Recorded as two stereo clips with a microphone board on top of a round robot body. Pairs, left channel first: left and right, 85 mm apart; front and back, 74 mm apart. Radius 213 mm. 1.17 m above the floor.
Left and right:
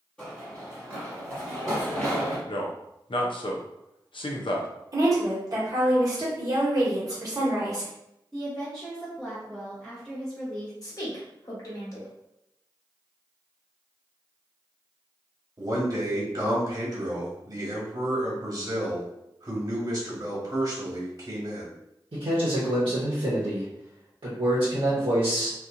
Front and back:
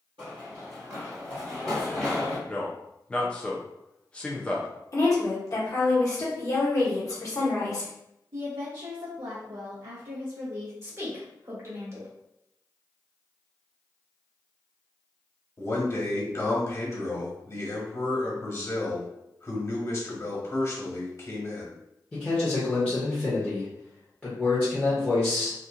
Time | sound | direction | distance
0.2 | running footsteps | 165° left | 1.4 m
2.5 | a man speaking | 75° left | 0.6 m
4.9 | a woman speaking | 40° right | 1.1 m
8.3 | a woman speaking | straight behind | 0.7 m
10.8 | a woman speaking | 135° left | 1.4 m
15.6 | a man speaking | 45° right | 1.4 m
22.1 | a man speaking | 70° right | 0.8 m